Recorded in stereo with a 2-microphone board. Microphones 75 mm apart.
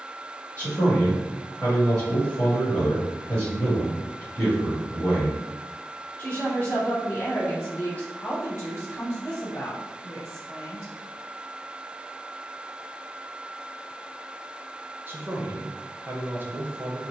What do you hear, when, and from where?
0.6 s a man speaking: 40° left (ahead or behind), 1.6 m
6.2 s a woman speaking: 25° left (ahead or behind), 1.6 m
8.2 s a woman speaking: 35° left (ahead or behind), 1.7 m
15.1 s a man speaking: 25° right (ahead or behind), 0.8 m